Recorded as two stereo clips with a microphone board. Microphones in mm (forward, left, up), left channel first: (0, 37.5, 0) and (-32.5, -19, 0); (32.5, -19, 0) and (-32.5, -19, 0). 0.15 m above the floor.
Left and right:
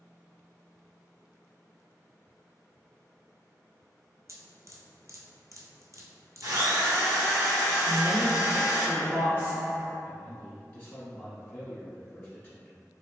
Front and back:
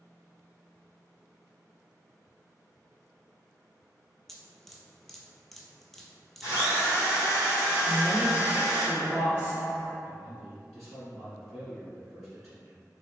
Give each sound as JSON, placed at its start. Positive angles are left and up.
{"t": 4.3, "sound": "dripping", "azimuth_deg": -85, "distance_m": 0.7}
{"t": 6.4, "sound": "a drill", "azimuth_deg": -110, "distance_m": 1.9}
{"t": 7.9, "sound": "a woman speaking", "azimuth_deg": -130, "distance_m": 1.9}
{"t": 10.1, "sound": "a man speaking", "azimuth_deg": 90, "distance_m": 1.6}